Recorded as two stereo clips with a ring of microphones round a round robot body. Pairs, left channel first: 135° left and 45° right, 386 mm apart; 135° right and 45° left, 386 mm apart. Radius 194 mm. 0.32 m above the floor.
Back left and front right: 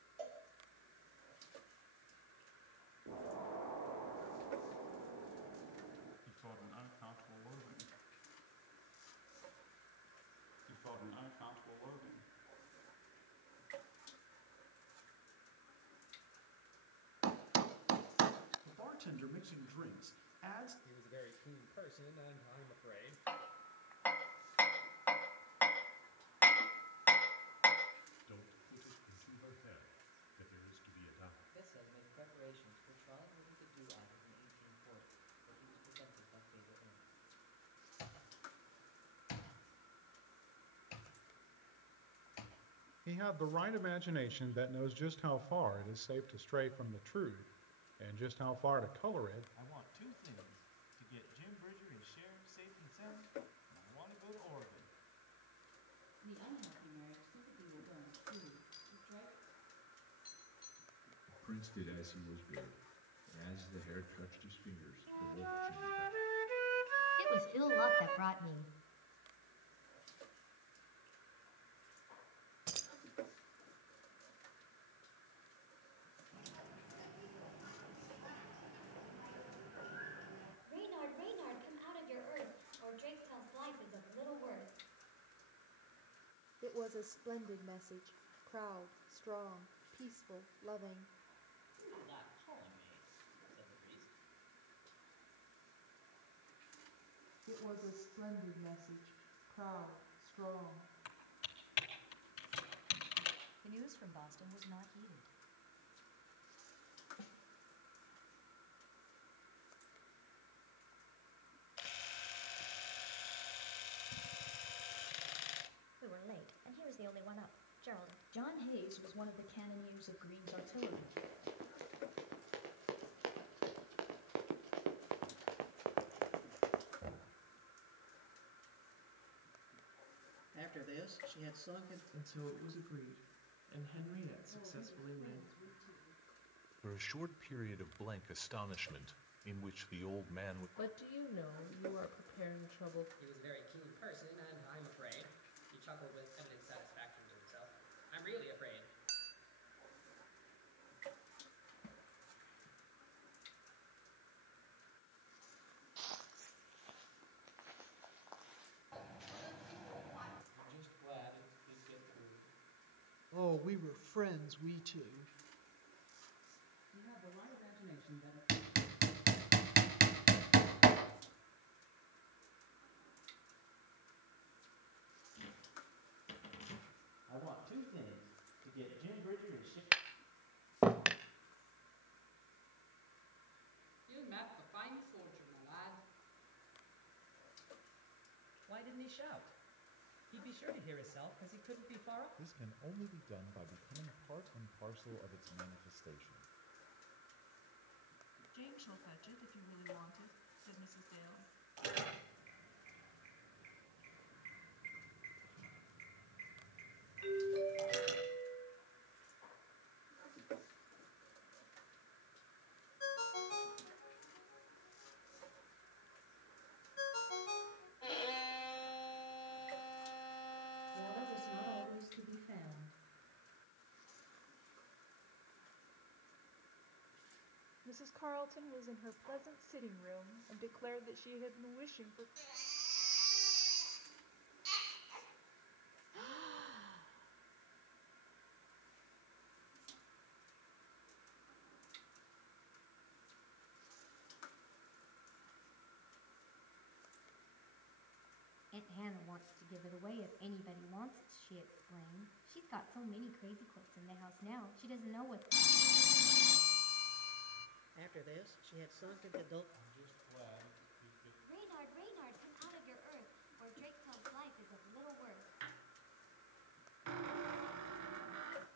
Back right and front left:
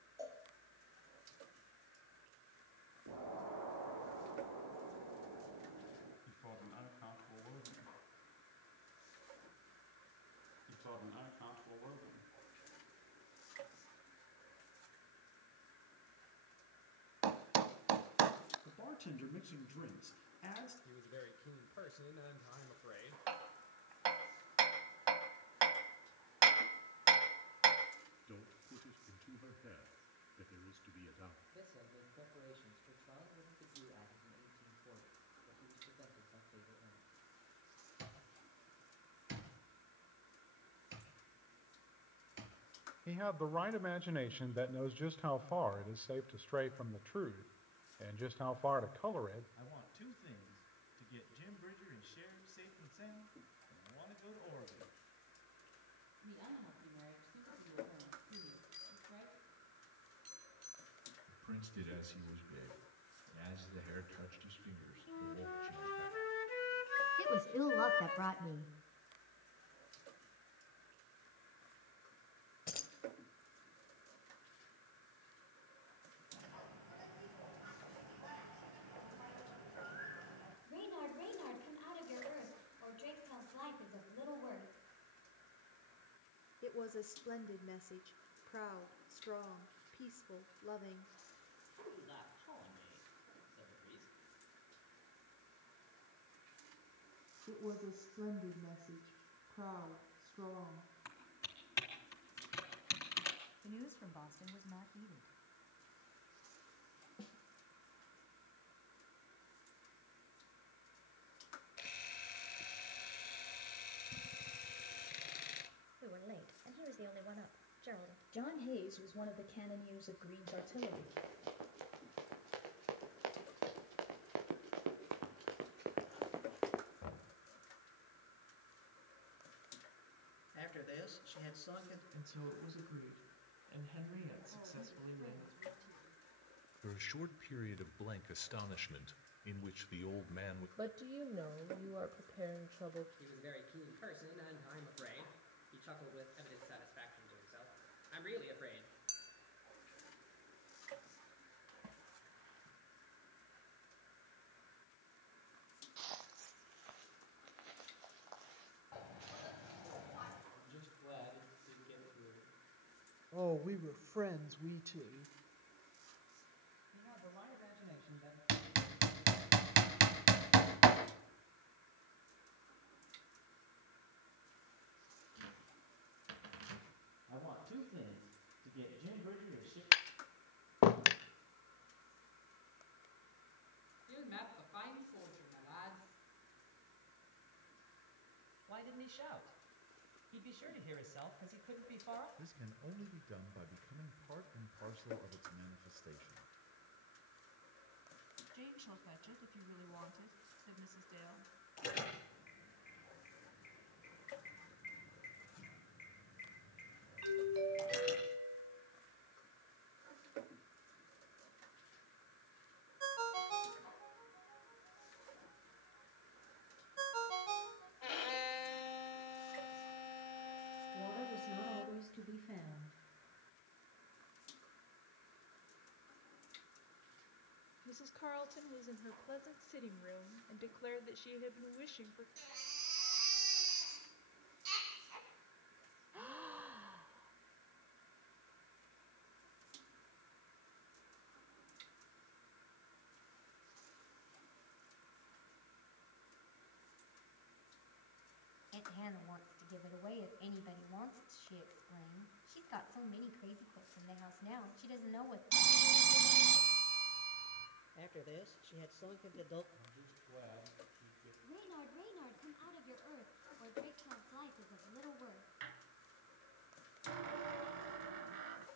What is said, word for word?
Ich tar den ärkan två ögon. Ich tar den ärkan två ögon. The bartender mixing drinks adds... He was a very keen person, and I'm afraid... Don't put it into her head that there is to be a doubt. Vessel made preparations for trying what he could do at it in eighteen forty, but he was prevented by favorite winds. He had the right imagination that knows just how far it is safe to stray from the truth, and just how far to color it. I want two things, to get Jim Bridger and Sharon safe and sound, and I want to go to Oregon. The unhappy marriage disappeared on its period, correct? The prince did as he was bid, and as the hair touched his fingers, the wolf changed back. It was ill luck that brought me. Reynard, Reynard, come out of your earth, or Drakestael's life is of little worth. It was a splendid message, proud, strong, peaceful, loving. Ooh, that colonnade, said the priest. It was a splendid message, proud, strong. The news from Boston was not heeded. We were late, and he was the only one up. Gerald. John Hayes was one of the cannoneers of Greene's artillery. After this, she had sunk in... And so it was agreed, and Henriette successfully went. For a short period of blank astonishment, in which the old man would... But do you know you are preparing trouble? He was a very keen person, and I'm afraid... He chuckled with evident satisfaction to himself. I'm really afraid. I'm just glad it did get through. Oh, we were friends, we two. He had the right imagination that... I want two things, to get Jim Bridger to ship... You met a fine soldier, my lad. Why didn't he shout? He'd be sure to hear himself, because he couldn't be far off. This can only be done by becoming part and parcel of its manifestation. Jane shall fetch it, if you really want it, said Missus Dale. Water was not always to be found. Missus Carleton was in her pleasant sitting room and declared that she had been wishing for... Aunt Hannah wants to give it away if anybody wants it, she explained. She's got so many crazy quilts in the house now, she doesn't know what... After this, she had sunk into adult... I'm just glad he get... Reynard, Reynard, come out of your earth, or Drakestael's life is of little worth.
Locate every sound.
0.2 s a cowbell: 35° right, 4 m
3.1 s an explosion: 5° left, 3.5 m
6.3 s a man speaking: 135° right, 4 m
10.7 s a man speaking: 5° right, 7.5 m
17.2 s a thud: 10° left, 0.9 m
18.6 s a man speaking: 65° right, 4.5 m
20.9 s a man speaking: 170° right, 1.5 m
23.3 s hammering: 50° left, 2 m
28.3 s a man speaking: 135° left, 3 m
31.5 s a man speaking: 35° right, 8.5 m
38.0 s an alarm clock: 105° left, 2.5 m
43.1 s a man speaking: 35° right, 0.9 m
49.5 s a man speaking: 165° left, 3 m
56.2 s a woman speaking: 5° left, 7 m
58.3 s tapping: 55° left, 6 m
61.3 s a man speaking: 55° left, 5 m
65.1 s a flute: 75° right, 1.2 m
67.2 s a woman speaking: 140° left, 2.5 m
72.7 s keys jangling: 70° right, 1.3 m
76.3 s a bird: 10° left, 4 m
80.7 s a woman speaking: 85° right, 8.5 m
86.6 s a woman speaking: 115° right, 1.1 m
91.8 s a man speaking: 80° right, 8.5 m
97.5 s a woman speaking: 35° right, 3 m
101.0 s typing on a keyboard: 145° left, 3.5 m
103.6 s a woman speaking: 50° right, 1.9 m
107.2 s a snare drum: 145° left, 3 m
111.8 s a camera shutter: 155° left, 0.8 m
116.0 s a woman speaking: 10° right, 1.3 m
118.3 s a woman speaking: 160° left, 1.8 m
120.5 s running footsteps: 25° left, 5 m; by 126.9 s 55° right, 1.4 m
127.0 s knocking: 105° right, 1.5 m
130.5 s a man speaking: 115° right, 3.5 m
132.1 s a woman speaking: 15° left, 4 m
134.5 s a woman speaking: 70° left, 3 m
136.8 s a man speaking: 135° right, 0.9 m
140.8 s a woman speaking: 120° left, 1.2 m
143.2 s a man speaking: 40° right, 6 m
149.1 s a clink: 35° right, 1.8 m
151.7 s a splash: 70° left, 3.5 m
156.0 s footsteps: 5° right, 0.8 m; by 159.9 s 45° left, 6 m
158.9 s a bird: 135° right, 2 m
160.5 s a man speaking: 75° right, 9.5 m
163.3 s a woman speaking: 35° right, 1.1 m
166.9 s a man speaking: 20° left, 6.5 m
168.5 s hammering: 20° left, 1.8 m
175.3 s a cupboard door: 60° left, 2.5 m
177.3 s a man speaking: 10° right, 8 m
179.9 s tapping: 130° right, 0.7 m
184.1 s a woman speaking: 90° right, 6.5 m
188.7 s a man speaking: 15° left, 1.8 m
192.4 s a man speaking: 15° left, 1.1 m
198.5 s a woman speaking: 85° left, 3 m
201.8 s an alarm: 65° right, 8.5 m
207.2 s a doorbell: 20° left, 4 m
213.0 s a ringtone: 70° left, 1.3 m
218.0 s a violin: 150° right, 2.5 m
220.9 s a woman speaking: 45° right, 7 m
227.8 s a woman speaking: 120° right, 1.0 m
232.4 s a baby crying: straight ahead, 6.5 m
236.1 s a gasp: 35° right, 1.1 m
248.7 s a woman speaking: 140° right, 3 m
255.5 s a phone ringing: 80° left, 1.7 m
257.9 s a man speaking: 75° right, 0.9 m
259.7 s a man speaking: 25° right, 9.5 m
261.4 s a woman speaking: 55° right, 3 m
265.6 s a squeak: 5° left, 1.3 m